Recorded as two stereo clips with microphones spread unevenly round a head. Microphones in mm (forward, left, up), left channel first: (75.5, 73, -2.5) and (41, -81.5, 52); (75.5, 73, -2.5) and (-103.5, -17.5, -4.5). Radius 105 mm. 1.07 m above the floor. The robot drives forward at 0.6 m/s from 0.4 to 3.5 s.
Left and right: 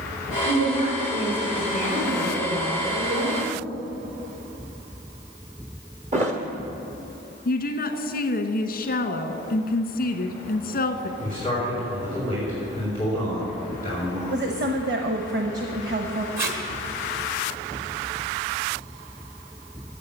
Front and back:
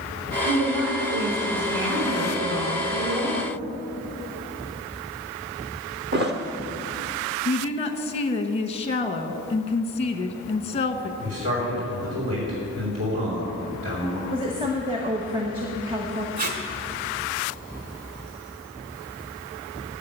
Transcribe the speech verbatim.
You do not see that he is shallow and conceited and selfish. He started a little late and pulled on down. Was it some of their old furniture from California?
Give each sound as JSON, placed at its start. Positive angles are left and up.
{"t": 0.5, "sound": "a woman speaking", "azimuth_deg": -150, "distance_m": 3.5}
{"t": 6.1, "sound": "a thud", "azimuth_deg": -125, "distance_m": 1.0}
{"t": 7.5, "sound": "a woman speaking", "azimuth_deg": 85, "distance_m": 1.2}
{"t": 11.2, "sound": "a man speaking", "azimuth_deg": 175, "distance_m": 4.5}
{"t": 14.3, "sound": "a woman speaking", "azimuth_deg": -85, "distance_m": 1.0}
{"t": 16.4, "sound": "tape being pulled", "azimuth_deg": -100, "distance_m": 1.5}